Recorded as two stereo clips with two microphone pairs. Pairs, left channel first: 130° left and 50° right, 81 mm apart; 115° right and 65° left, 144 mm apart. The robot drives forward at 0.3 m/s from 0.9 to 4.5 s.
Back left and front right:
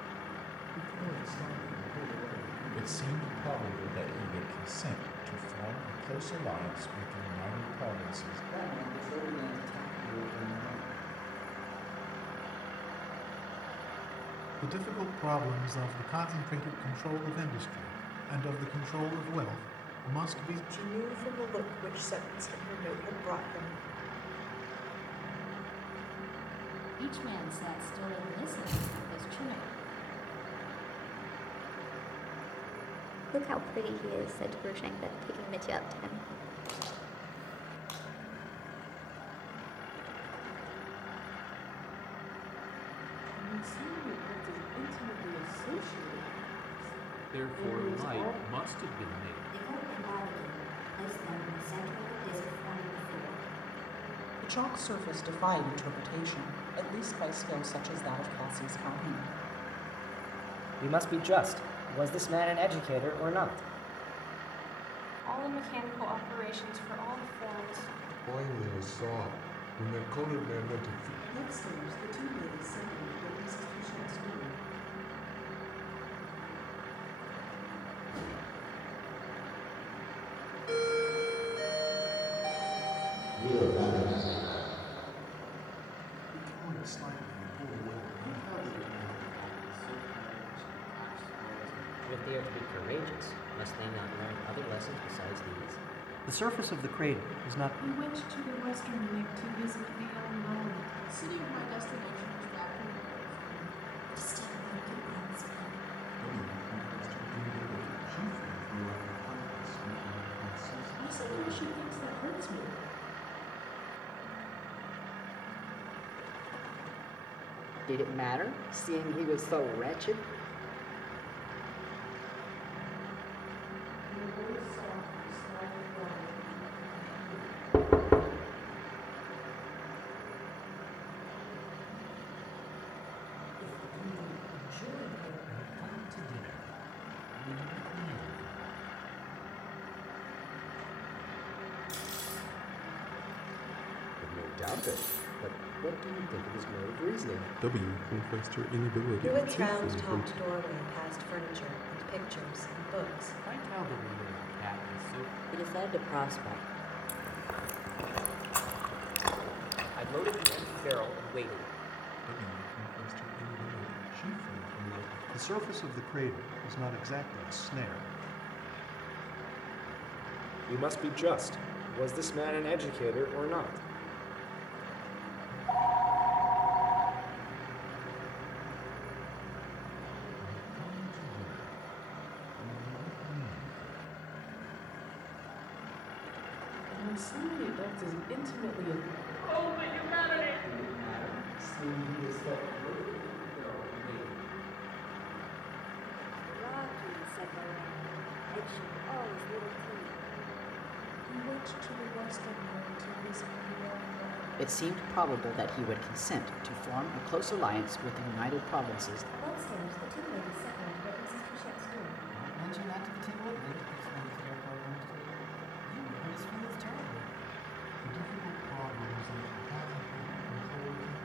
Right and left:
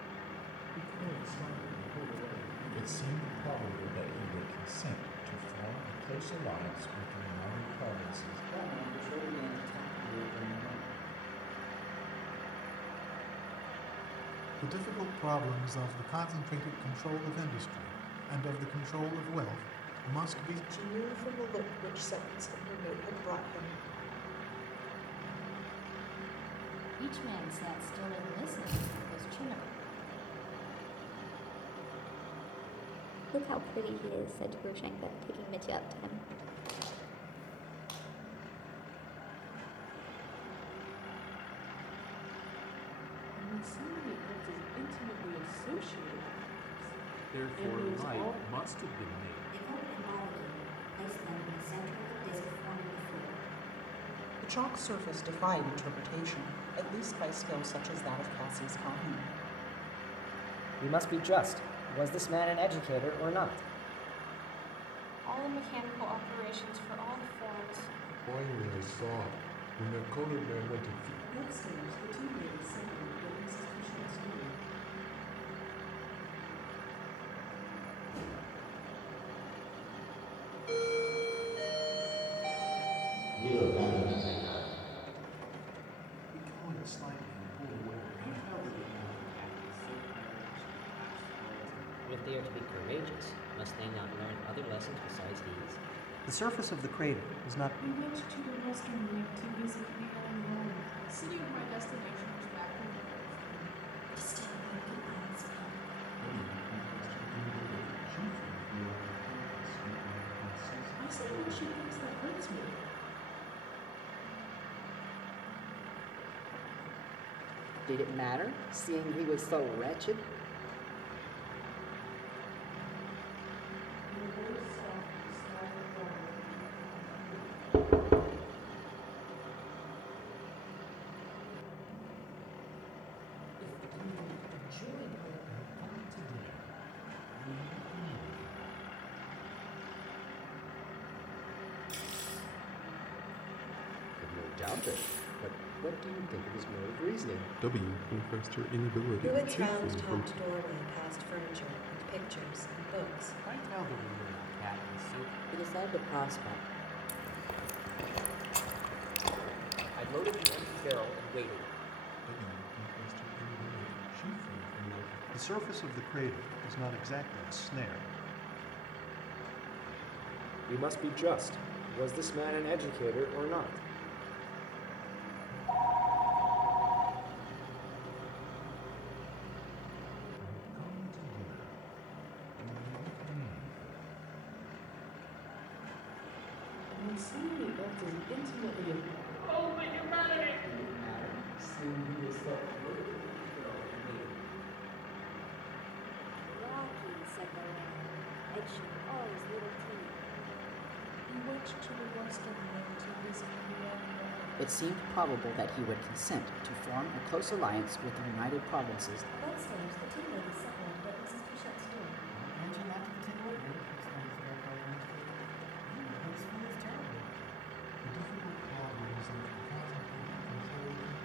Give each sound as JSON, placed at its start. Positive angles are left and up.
{"t": 0.8, "sound": "a man speaking", "azimuth_deg": 125, "distance_m": 1.4}
{"t": 2.8, "sound": "a man speaking", "azimuth_deg": -135, "distance_m": 2.5}
{"t": 8.5, "sound": "a man speaking", "azimuth_deg": 105, "distance_m": 2.5}
{"t": 14.6, "sound": "a man speaking", "azimuth_deg": 15, "distance_m": 1.0}
{"t": 20.7, "sound": "a woman speaking", "azimuth_deg": -175, "distance_m": 1.8}
{"t": 27.0, "sound": "a woman speaking", "azimuth_deg": 125, "distance_m": 3.0}
{"t": 28.7, "sound": "tearing paper", "azimuth_deg": 40, "distance_m": 4.5}
{"t": 33.3, "sound": "a woman speaking", "azimuth_deg": -145, "distance_m": 0.8}
{"t": 36.6, "sound": "a crack", "azimuth_deg": -175, "distance_m": 5.0}
{"t": 43.4, "sound": "a woman speaking", "azimuth_deg": 150, "distance_m": 1.1}
{"t": 47.3, "sound": "a man speaking", "azimuth_deg": -70, "distance_m": 0.9}
{"t": 49.5, "sound": "a woman speaking", "azimuth_deg": 60, "distance_m": 4.5}
{"t": 54.4, "sound": "a woman speaking", "azimuth_deg": 125, "distance_m": 1.6}
{"t": 60.8, "sound": "a man speaking", "azimuth_deg": -90, "distance_m": 0.7}
{"t": 65.2, "sound": "a woman speaking", "azimuth_deg": 25, "distance_m": 1.4}
{"t": 68.3, "sound": "a man speaking", "azimuth_deg": 60, "distance_m": 1.4}
{"t": 71.2, "sound": "a woman speaking", "azimuth_deg": 90, "distance_m": 5.0}
{"t": 78.1, "sound": "a whoosh", "azimuth_deg": 100, "distance_m": 9.0}
{"t": 80.7, "sound": "a doorbell", "azimuth_deg": 160, "distance_m": 6.0}
{"t": 86.3, "sound": "a man speaking", "azimuth_deg": 160, "distance_m": 3.0}
{"t": 88.2, "sound": "a man speaking", "azimuth_deg": 100, "distance_m": 4.0}
{"t": 92.1, "sound": "a man speaking", "azimuth_deg": 80, "distance_m": 1.6}
{"t": 96.3, "sound": "a man speaking", "azimuth_deg": -70, "distance_m": 0.8}
{"t": 97.8, "sound": "a woman speaking", "azimuth_deg": -155, "distance_m": 4.5}
{"t": 101.1, "sound": "a woman speaking", "azimuth_deg": 105, "distance_m": 3.5}
{"t": 104.1, "sound": "a woman speaking", "azimuth_deg": 160, "distance_m": 7.0}
{"t": 106.2, "sound": "a man speaking", "azimuth_deg": 40, "distance_m": 6.0}
{"t": 111.0, "sound": "a woman speaking", "azimuth_deg": 125, "distance_m": 5.0}
{"t": 117.9, "sound": "a woman speaking", "azimuth_deg": 65, "distance_m": 1.0}
{"t": 124.0, "sound": "a woman speaking", "azimuth_deg": -175, "distance_m": 8.0}
{"t": 127.7, "sound": "knocking", "azimuth_deg": 70, "distance_m": 0.8}
{"t": 133.6, "sound": "a man speaking", "azimuth_deg": -175, "distance_m": 4.5}
{"t": 135.5, "sound": "a man speaking", "azimuth_deg": 35, "distance_m": 3.0}
{"t": 141.9, "sound": "cutlery clinking", "azimuth_deg": 90, "distance_m": 6.5}
{"t": 144.2, "sound": "a man speaking", "azimuth_deg": 135, "distance_m": 1.1}
{"t": 147.6, "sound": "a man speaking", "azimuth_deg": -50, "distance_m": 1.0}
{"t": 149.2, "sound": "a woman speaking", "azimuth_deg": 55, "distance_m": 2.0}
{"t": 153.5, "sound": "a man speaking", "azimuth_deg": 5, "distance_m": 1.0}
{"t": 155.5, "sound": "a man speaking", "azimuth_deg": -165, "distance_m": 1.0}
{"t": 157.1, "sound": "chewing", "azimuth_deg": -160, "distance_m": 1.4}
{"t": 160.0, "sound": "a man speaking", "azimuth_deg": 25, "distance_m": 1.0}
{"t": 162.3, "sound": "a man speaking", "azimuth_deg": -150, "distance_m": 2.0}
{"t": 165.3, "sound": "a man speaking", "azimuth_deg": -50, "distance_m": 0.8}
{"t": 170.7, "sound": "a man speaking", "azimuth_deg": 40, "distance_m": 0.8}
{"t": 175.5, "sound": "a phone ringing", "azimuth_deg": -165, "distance_m": 2.5}
{"t": 180.4, "sound": "a man speaking", "azimuth_deg": 20, "distance_m": 1.9}
{"t": 186.9, "sound": "a woman speaking", "azimuth_deg": 45, "distance_m": 1.6}
{"t": 189.1, "sound": "a shout", "azimuth_deg": 70, "distance_m": 2.0}
{"t": 190.6, "sound": "a woman speaking", "azimuth_deg": 180, "distance_m": 7.5}
{"t": 192.7, "sound": "a man speaking", "azimuth_deg": 125, "distance_m": 6.0}
{"t": 196.4, "sound": "a woman speaking", "azimuth_deg": 75, "distance_m": 1.3}
{"t": 201.3, "sound": "a woman speaking", "azimuth_deg": 105, "distance_m": 1.6}
{"t": 204.6, "sound": "a man speaking", "azimuth_deg": 65, "distance_m": 0.8}
{"t": 209.3, "sound": "a woman speaking", "azimuth_deg": 25, "distance_m": 1.3}
{"t": 212.3, "sound": "a man speaking", "azimuth_deg": 40, "distance_m": 3.0}
{"t": 218.0, "sound": "a man speaking", "azimuth_deg": -155, "distance_m": 3.0}